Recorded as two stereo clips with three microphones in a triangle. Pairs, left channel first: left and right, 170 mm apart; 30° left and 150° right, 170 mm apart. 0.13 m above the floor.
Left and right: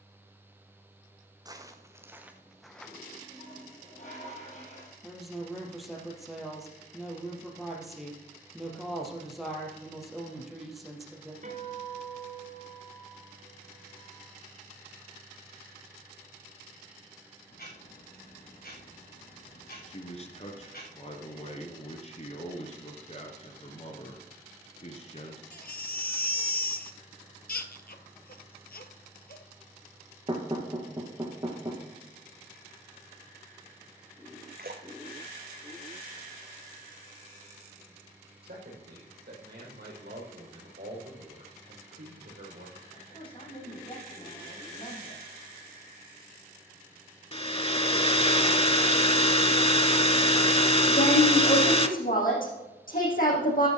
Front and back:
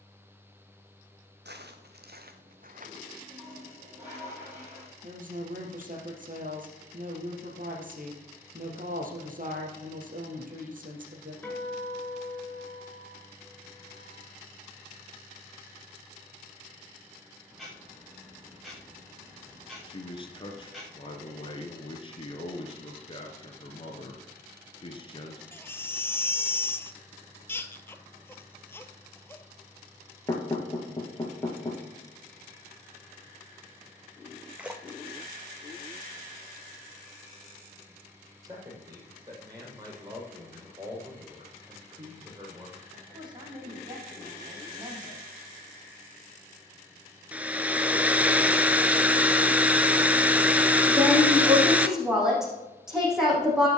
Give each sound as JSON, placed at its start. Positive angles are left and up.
{"t": 1.4, "sound": "footsteps", "azimuth_deg": -160, "distance_m": 2.0}
{"t": 3.2, "sound": "a toilet flushing", "azimuth_deg": 130, "distance_m": 5.0}
{"t": 5.0, "sound": "a woman speaking", "azimuth_deg": 180, "distance_m": 3.0}
{"t": 11.4, "sound": "a guitar", "azimuth_deg": -50, "distance_m": 5.0}
{"t": 17.5, "sound": "ticking", "azimuth_deg": 120, "distance_m": 5.5}
{"t": 19.9, "sound": "a man speaking", "azimuth_deg": 70, "distance_m": 2.0}
{"t": 25.5, "sound": "a baby crying", "azimuth_deg": 105, "distance_m": 0.8}
{"t": 30.3, "sound": "knocking", "azimuth_deg": -40, "distance_m": 2.5}
{"t": 34.6, "sound": "a splash", "azimuth_deg": -65, "distance_m": 1.6}
{"t": 38.4, "sound": "a man speaking", "azimuth_deg": -85, "distance_m": 5.0}
{"t": 42.9, "sound": "a woman speaking", "azimuth_deg": 145, "distance_m": 6.0}
{"t": 47.3, "sound": "a hair dryer", "azimuth_deg": 135, "distance_m": 0.7}
{"t": 50.9, "sound": "a woman speaking", "azimuth_deg": 125, "distance_m": 6.5}